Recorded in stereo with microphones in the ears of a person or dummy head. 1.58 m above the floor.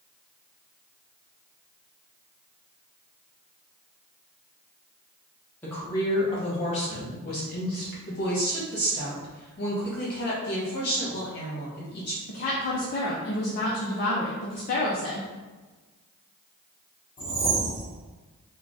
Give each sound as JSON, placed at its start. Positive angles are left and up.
{"t": 5.6, "sound": "a woman speaking", "side_deg": 10, "distance_m": 1.2}
{"t": 8.1, "sound": "a woman speaking", "side_deg": 55, "distance_m": 1.9}
{"t": 12.3, "sound": "a woman speaking", "side_deg": 45, "distance_m": 0.6}
{"t": 17.2, "sound": "a whoosh", "side_deg": 45, "distance_m": 1.7}